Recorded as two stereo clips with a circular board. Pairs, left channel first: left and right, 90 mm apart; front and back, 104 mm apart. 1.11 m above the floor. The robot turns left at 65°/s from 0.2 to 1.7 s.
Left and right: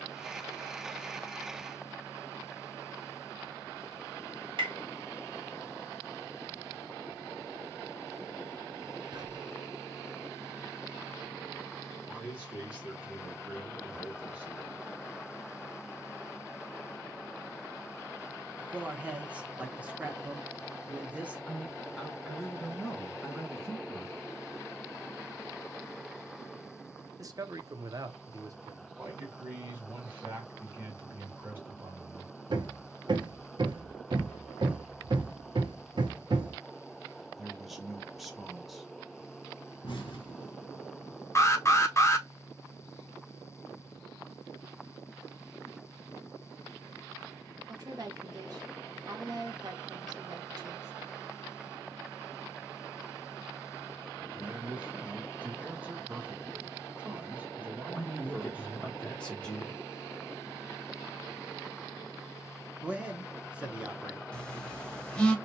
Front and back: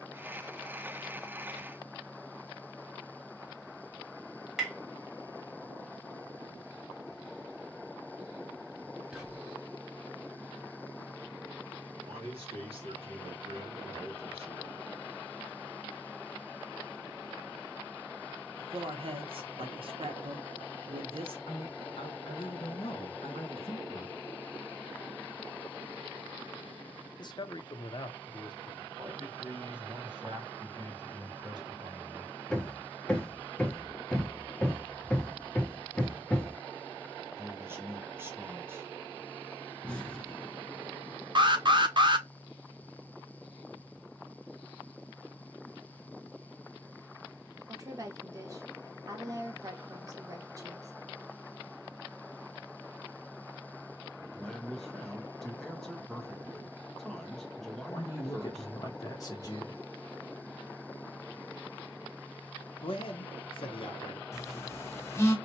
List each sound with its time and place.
4.6 s tapping: 95° right, 1.1 m
9.1 s whispering: 100° right, 0.5 m
12.1 s a man speaking: 170° right, 1.2 m
18.6 s a man speaking: 160° right, 0.8 m
21.5 s a man speaking: 5° left, 1.5 m
27.2 s a man speaking: 40° right, 0.5 m
29.0 s a man speaking: 150° right, 1.4 m
32.5 s hammering: 80° right, 0.6 m
37.4 s a man speaking: 175° right, 0.7 m
39.8 s an explosion: 75° left, 0.9 m
41.4 s an alarm: 145° left, 0.6 m
47.7 s a woman speaking: 125° right, 1.0 m
54.2 s a man speaking: 75° right, 0.6 m
57.9 s a man speaking: 20° left, 0.6 m
62.8 s a man speaking: 15° right, 0.7 m
64.3 s a phone buzzing: 25° left, 0.6 m